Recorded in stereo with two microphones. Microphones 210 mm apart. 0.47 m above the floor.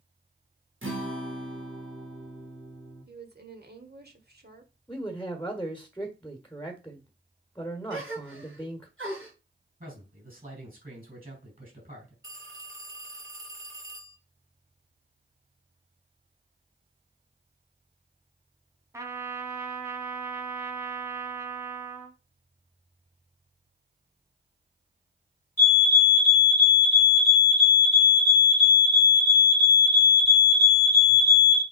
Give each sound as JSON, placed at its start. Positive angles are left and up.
{"t": 0.8, "sound": "a guitar", "side_deg": -80, "distance_m": 3.0}
{"t": 3.1, "sound": "a woman speaking", "side_deg": -50, "distance_m": 1.5}
{"t": 4.9, "sound": "a man speaking", "side_deg": 10, "distance_m": 1.3}
{"t": 7.9, "sound": "a gasp", "side_deg": -70, "distance_m": 5.0}
{"t": 9.8, "sound": "a man speaking", "side_deg": -45, "distance_m": 5.0}
{"t": 12.2, "sound": "a phone ringing", "side_deg": -75, "distance_m": 4.0}
{"t": 18.9, "sound": "a trumpet", "side_deg": -15, "distance_m": 1.5}
{"t": 25.6, "sound": "a fire alarm", "side_deg": 5, "distance_m": 3.5}